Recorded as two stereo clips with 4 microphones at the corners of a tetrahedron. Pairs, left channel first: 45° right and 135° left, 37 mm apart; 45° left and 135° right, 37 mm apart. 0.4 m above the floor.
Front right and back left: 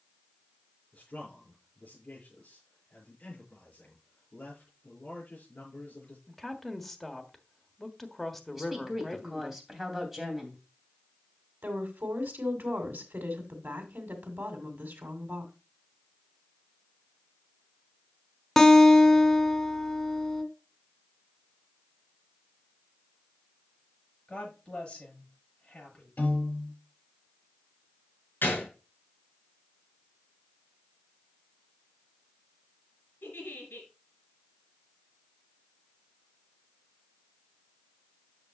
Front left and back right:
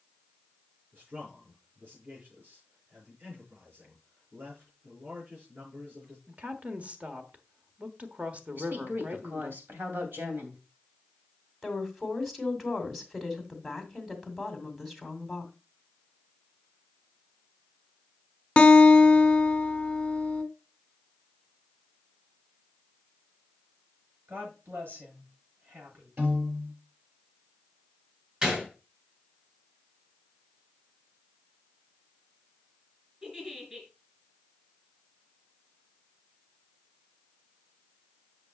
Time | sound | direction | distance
0.9 | a man speaking | 100° right | 5.5 m
6.3 | a woman speaking | 130° right | 1.2 m
8.5 | a woman speaking | 145° right | 3 m
11.6 | a woman speaking | 135° left | 2 m
18.6 | a guitar | 25° left | 1.0 m
24.3 | a woman speaking | 110° right | 7 m
26.2 | a piano | 90° right | 6.5 m
28.4 | a gunshot | 70° right | 5 m
33.2 | a giggle | 65° right | 4 m